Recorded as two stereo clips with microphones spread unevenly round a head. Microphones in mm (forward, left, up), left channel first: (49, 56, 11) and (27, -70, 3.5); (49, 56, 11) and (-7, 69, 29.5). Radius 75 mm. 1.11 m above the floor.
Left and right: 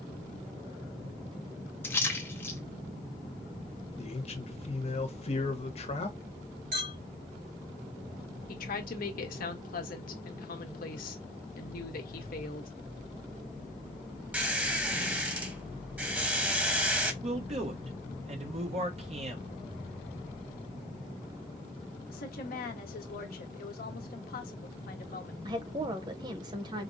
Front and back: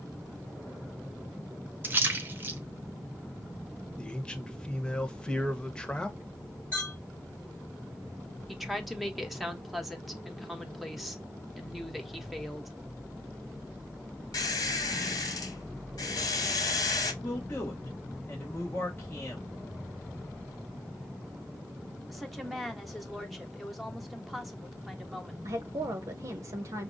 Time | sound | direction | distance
1.8 | a splash | 155° left | 0.6 m
4.0 | a man speaking | 50° left | 1.1 m
6.7 | a clink | 85° right | 2.5 m
8.5 | a woman speaking | 75° left | 1.2 m
14.3 | a squeak | 20° right | 1.1 m
17.2 | a man speaking | 65° right | 0.9 m
22.1 | a woman speaking | 75° left | 1.2 m
25.4 | a woman speaking | 145° right | 0.7 m